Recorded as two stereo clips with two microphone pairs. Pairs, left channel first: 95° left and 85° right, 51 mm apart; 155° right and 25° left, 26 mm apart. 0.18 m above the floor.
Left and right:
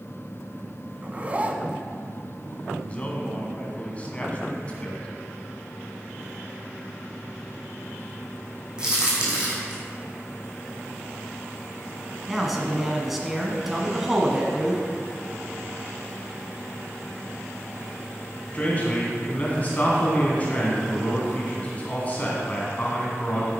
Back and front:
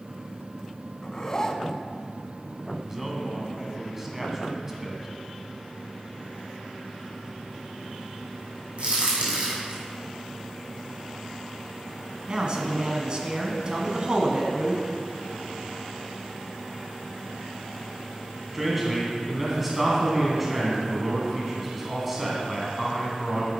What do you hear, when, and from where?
1.0 s a zipper: 115° right, 0.7 m
2.9 s a man speaking: 90° left, 1.7 m
8.8 s a crack: 15° right, 4 m
12.3 s a man speaking: 5° right, 1.3 m
18.5 s a man speaking: 100° left, 1.9 m